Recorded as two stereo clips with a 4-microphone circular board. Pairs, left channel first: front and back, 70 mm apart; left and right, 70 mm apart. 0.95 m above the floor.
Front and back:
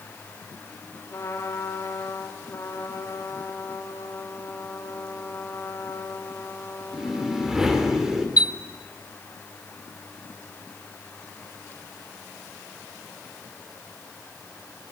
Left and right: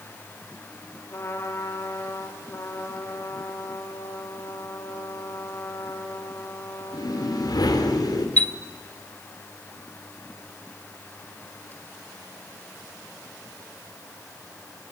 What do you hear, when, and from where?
1.1 s a trumpet: 50° left, 4 m
6.9 s a whoosh: 95° left, 3.5 m
8.4 s a chime: 20° left, 0.8 m